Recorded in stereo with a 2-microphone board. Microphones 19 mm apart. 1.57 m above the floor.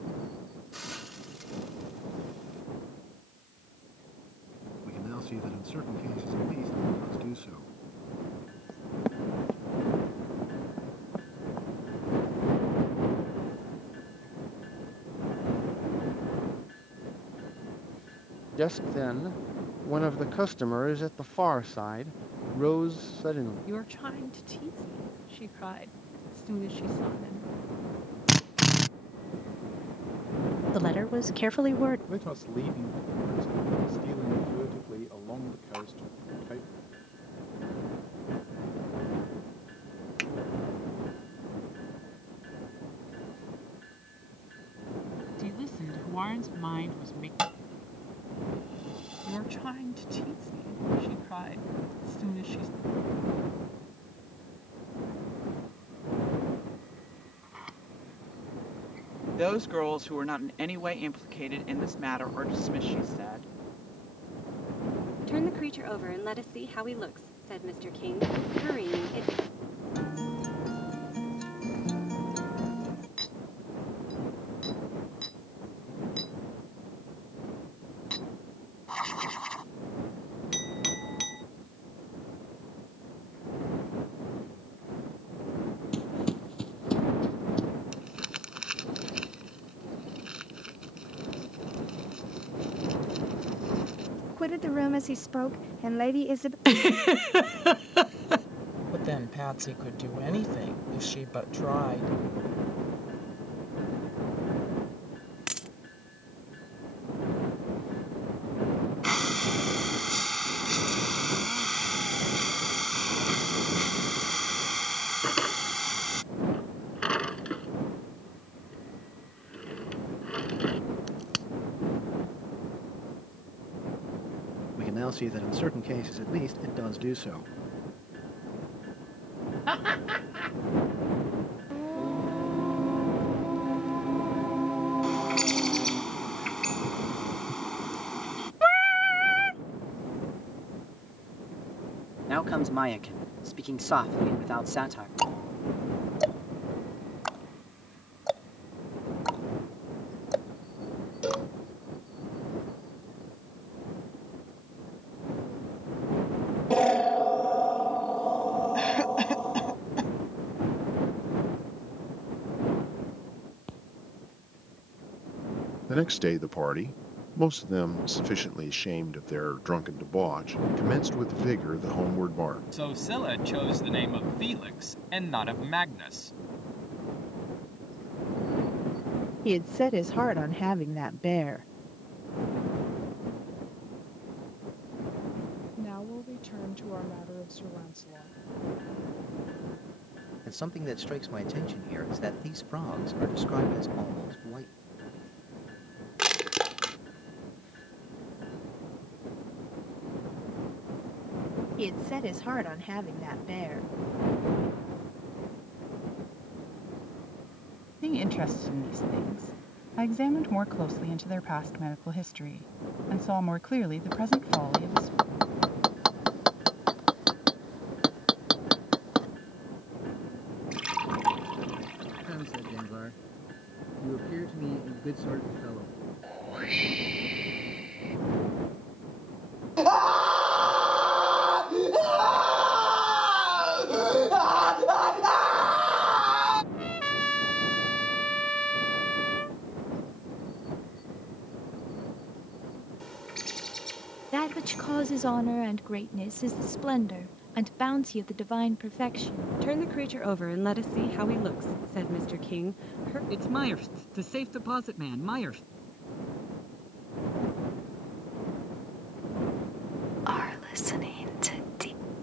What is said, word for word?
We can now see that in certain cases at least, it does do so. Just then, one of the customers at the far side rose suddenly. "You're trying to tease me," she cried, as soon as she saw him. The letter was carefully worded. Let us leave him stealing furtively along the coast of Cape. As he listened, Warren's mind was making. "You're trying to tease me," she cried, as soon as she... "Those girls who were not in any way implicated in this matter are dismissed," she said. "Turn the creature over and let us see how he looks," said Mister King, hurrying it. Quitted the room as he spoke, and Lady Isabel... But then Patsy could do anything if she but tried. We can now see that in certain cases, at least, it does do so. Now comes Mayakin, speaking softly and without satire. The next day the party, most of them sufficiently ashamed of their drunken debauch, commenced with vigor the homeward march. So Scylla chose the name of Felix and not of Magnus. He had set his heart on having that bear. Now we'll return to our matter of Sir Lancelot. And something that strikes my attention here is that these frogs are described as almost white. He had set his heart on having that bear. Being interested in these things, I examined more closely into their past medical history, and saw more clearly the present folly of his... Come, said Danglars. You appear to me a good sort of fellow. That which causes honor and greatness is the splendor and bounty of the divine perfection. Turn the creature over and let us see how he looks, said Mister King. Her it's Myers, the safe deposit man, Myers. Are listening to deep.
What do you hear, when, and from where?
0.7 s a hiss: 10° right (ahead or behind)
4.8 s a man speaking: 75° right (ahead or behind)
8.7 s knocking: centre (ahead or behind)
18.6 s a man speaking: 35° left (ahead or behind)
23.7 s a woman speaking: 75° left (ahead or behind)
28.3 s a drill: 5° right (ahead or behind)
30.7 s a woman speaking: 55° left (ahead or behind)
32.1 s a man speaking: 45° left (ahead or behind)
35.7 s dripping: 80° right
40.2 s a finger snap: 10° right (ahead or behind)
45.4 s a woman speaking: 40° left (ahead or behind)
47.4 s a thud: 60° right (ahead or behind)
49.2 s a woman speaking: 25° left (ahead or behind)
57.4 s a sliding door: 55° right (ahead or behind)
59.4 s a woman speaking: 40° right (ahead or behind)
65.3 s a woman speaking: 75° left (ahead or behind)
68.2 s running footsteps: 15° left (ahead or behind)
70.0 s a guitar: 35° left (ahead or behind)
73.2 s a clink: 70° left (ahead or behind)
78.9 s writing: 60° left (ahead or behind)
80.5 s a clink: centre (ahead or behind)
85.9 s footsteps: 35° left (ahead or behind); by 87.7 s 60° left (ahead or behind)
87.9 s crumpling: 55° right (ahead or behind)
94.2 s a woman speaking: 20° right (ahead or behind)
96.7 s a giggle: 10° right (ahead or behind)
98.9 s a woman speaking: 15° left (ahead or behind)
105.5 s a dropped coin: 40° right (ahead or behind)
109.0 s breathing: 10° left (ahead or behind)
115.2 s a drawer: 50° left (ahead or behind)
121.1 s a crack: 15° left (ahead or behind)
124.8 s a man speaking: 75° right (ahead or behind)
129.7 s laughter: 45° right (ahead or behind)
131.7 s singing: 50° right (ahead or behind)
135.0 s a bird: 30° left (ahead or behind)
138.6 s singing: 40° left (ahead or behind)
142.3 s a man speaking: 20° right (ahead or behind)
145.2 s ticking: 20° left (ahead or behind)
151.2 s a cowbell: 85° right
156.7 s an explosion: 85° left
158.8 s a cough: 65° left (ahead or behind)
163.7 s a splash: 70° left (ahead or behind)
165.9 s a man speaking: 10° right (ahead or behind)
172.7 s a man speaking: 15° right (ahead or behind)
179.4 s a woman speaking: 30° left (ahead or behind)
185.8 s a woman speaking: 85° left
190.4 s a man speaking: 20° right (ahead or behind)
196.2 s crushing: 35° right (ahead or behind)
201.8 s a woman speaking: 75° right (ahead or behind)
208.0 s a woman speaking: 75° left (ahead or behind)
214.1 s hammering: 45° right (ahead or behind)
220.7 s a splash: 85° right
222.2 s a man speaking: 55° right (ahead or behind)
226.2 s a whoosh: 40° right (ahead or behind)
229.8 s a scream: 70° right (ahead or behind)
236.7 s a trumpet: 90° left
243.0 s a bird: 25° left (ahead or behind)
244.3 s a woman speaking: 70° left (ahead or behind)
249.6 s a woman speaking: 80° left
253.3 s a man speaking: 25° right (ahead or behind)
260.3 s whispering: 25° right (ahead or behind)